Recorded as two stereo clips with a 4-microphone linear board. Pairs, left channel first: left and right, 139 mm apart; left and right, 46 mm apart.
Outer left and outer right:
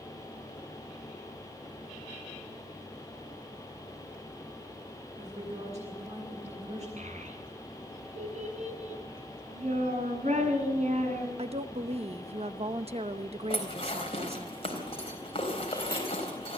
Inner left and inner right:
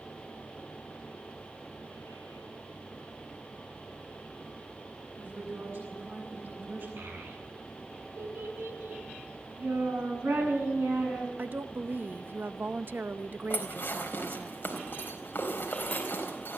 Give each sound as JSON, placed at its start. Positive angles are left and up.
{"t": 5.2, "sound": "a woman speaking", "side_deg": -55, "distance_m": 7.0}
{"t": 7.0, "sound": "a child speaking", "side_deg": -65, "distance_m": 5.5}
{"t": 11.4, "sound": "a woman speaking", "side_deg": -50, "distance_m": 0.9}
{"t": 13.5, "sound": "dishes clattering", "side_deg": 45, "distance_m": 4.0}